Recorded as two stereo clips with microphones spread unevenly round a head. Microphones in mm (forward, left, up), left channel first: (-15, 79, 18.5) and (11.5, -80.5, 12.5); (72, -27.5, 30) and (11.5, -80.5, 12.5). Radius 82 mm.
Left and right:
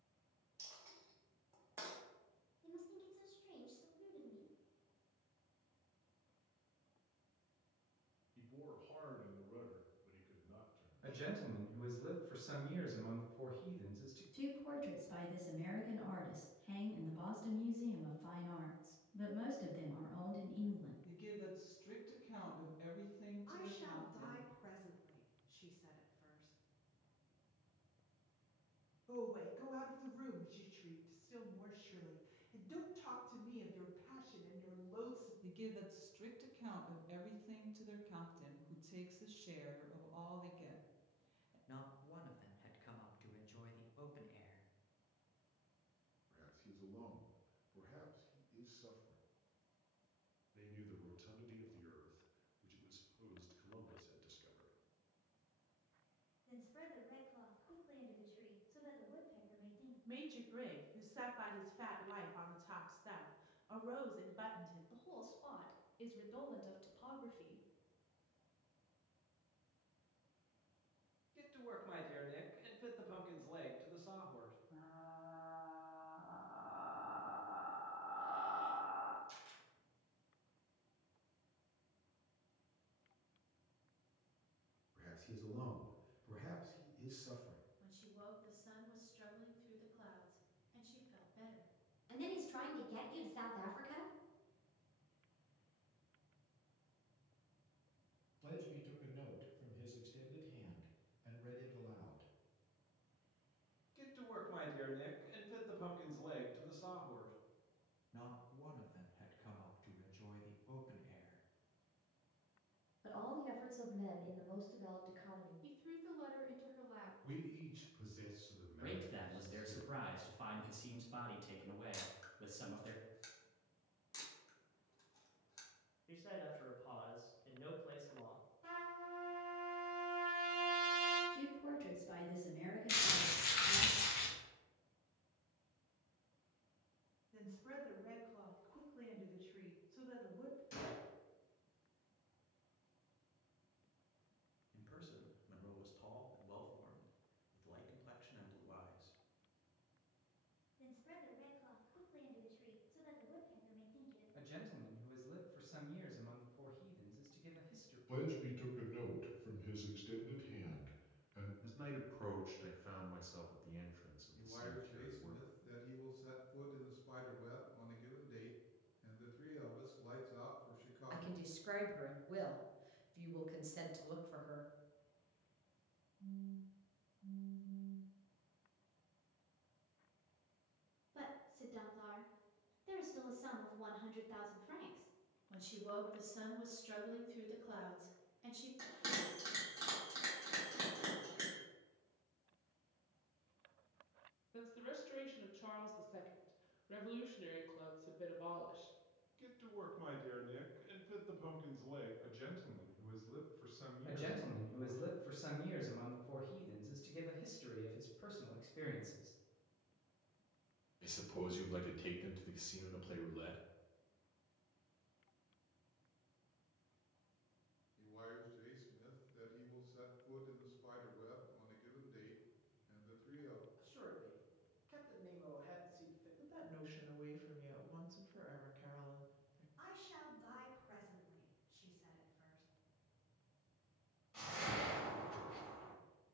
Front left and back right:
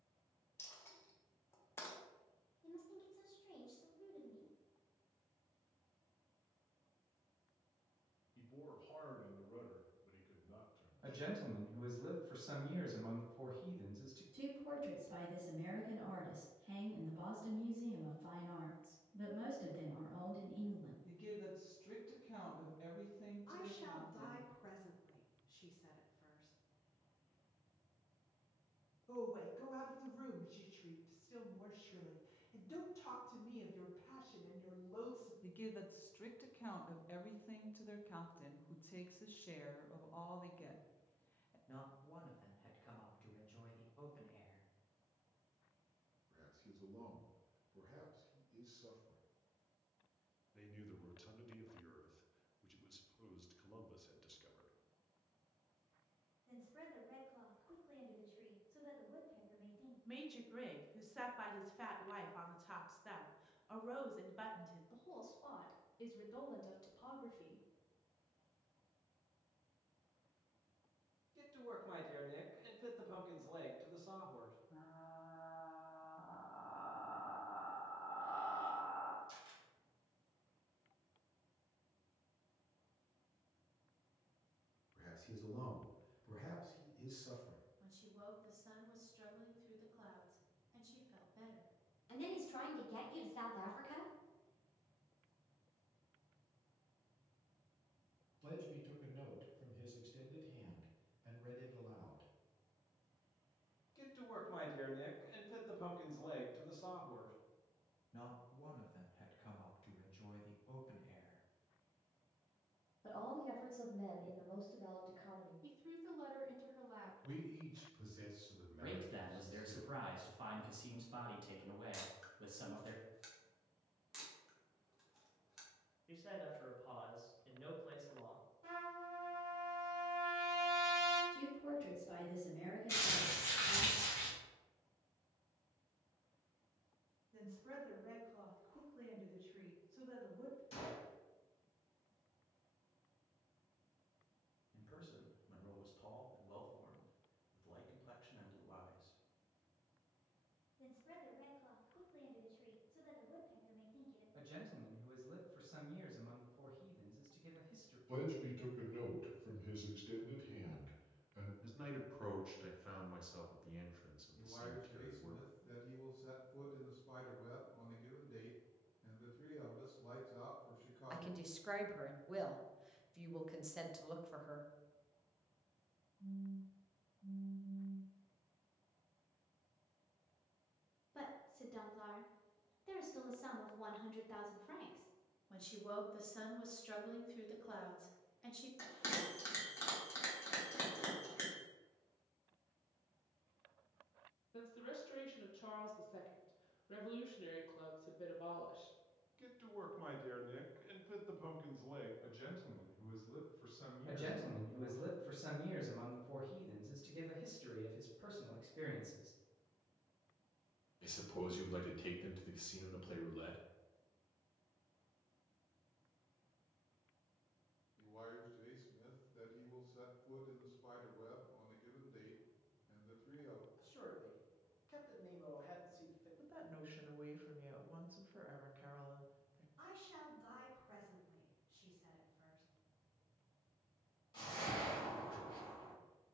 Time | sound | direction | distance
0.6 | a dropped coin | 5° right | 0.5 m
2.6 | a woman speaking | 55° left | 0.8 m
8.3 | a man speaking | straight ahead | 0.8 m
11.0 | a man speaking | 105° right | 1.7 m
14.3 | a woman speaking | 175° right | 1.8 m
21.0 | a woman speaking | 95° left | 0.8 m
23.5 | a woman speaking | 45° left | 0.6 m
29.1 | a woman speaking | 50° left | 0.7 m
35.4 | a woman speaking | 35° right | 0.5 m
41.7 | a man speaking | 125° left | 0.5 m
46.3 | a man speaking | 155° right | 0.8 m
50.5 | a man speaking | 50° right | 0.7 m
56.5 | a woman speaking | 165° left | 1.1 m
60.0 | a woman speaking | 90° right | 0.6 m
64.9 | a woman speaking | 70° left | 0.6 m
71.3 | a man speaking | 160° right | 0.8 m
74.7 | frying | 5° left | 0.6 m
79.3 | a camera shutter | 135° right | 0.9 m
85.0 | a man speaking | 5° right | 1.7 m
87.8 | a woman speaking | 90° right | 1.4 m
92.1 | a woman speaking | 40° left | 1.1 m
98.4 | a man speaking | 150° right | 1.6 m
104.0 | a man speaking | 45° left | 0.8 m
108.1 | a man speaking | 25° left | 1.4 m
113.0 | a woman speaking | 95° left | 1.3 m
115.6 | a woman speaking | 95° right | 1.5 m
117.2 | a man speaking | 105° right | 1.6 m
118.8 | a man speaking | 135° right | 1.0 m
121.9 | a camera shutter | 155° left | 0.6 m
126.1 | a man speaking | 160° left | 0.8 m
128.6 | a trumpet | 140° right | 1.4 m
131.3 | a woman speaking | 125° left | 0.9 m
132.9 | crumpling | 110° left | 0.5 m
137.3 | a woman speaking | straight behind | 1.7 m
140.7 | a gunshot | 55° left | 0.9 m
144.7 | a man speaking | 90° left | 0.7 m
150.8 | a woman speaking | 70° left | 1.1 m
154.3 | a man speaking | 130° right | 1.5 m
158.1 | a man speaking | straight behind | 1.5 m
161.6 | a man speaking | 130° right | 0.7 m
164.3 | a man speaking | 110° left | 0.6 m
171.1 | a woman speaking | 60° right | 0.6 m
176.2 | a phone buzzing | 110° right | 1.7 m
181.1 | a woman speaking | 50° right | 0.6 m
185.5 | a woman speaking | 50° right | 0.9 m
188.8 | a bell | 10° right | 0.8 m
194.5 | a woman speaking | 50° left | 0.6 m
199.4 | a man speaking | 95° right | 0.6 m
202.2 | a man speaking | 15° left | 1.4 m
204.1 | a man speaking | 175° left | 0.7 m
211.0 | a man speaking | 45° left | 0.6 m
218.0 | a man speaking | 85° left | 0.9 m
223.8 | a man speaking | 10° right | 1.0 m
226.4 | a woman speaking | 90° right | 0.6 m
229.8 | a woman speaking | 155° right | 1.7 m
234.3 | a whoosh | 10° left | 1.5 m